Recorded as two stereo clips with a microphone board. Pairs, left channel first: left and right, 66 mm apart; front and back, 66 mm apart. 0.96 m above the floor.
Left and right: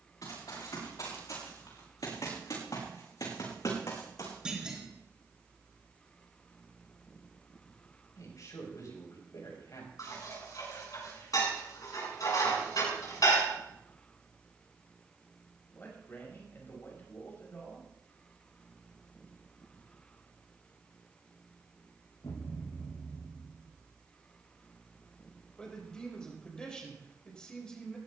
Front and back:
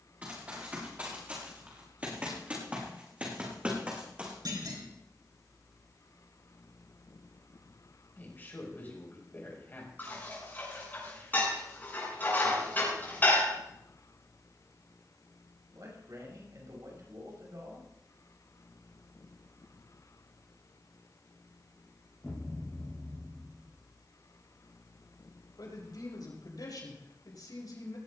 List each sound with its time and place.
0.2 s running footsteps: 115° left, 7 m; by 4.3 s 110° left, 4.5 m
4.5 s a clunk: 165° right, 4 m
8.2 s a man speaking: 60° left, 5.5 m
10.0 s dishes clattering: 60° left, 7.5 m
15.7 s a man speaking: 150° left, 6.5 m
22.2 s a thud: 80° left, 5 m
25.6 s a man speaking: 15° left, 5 m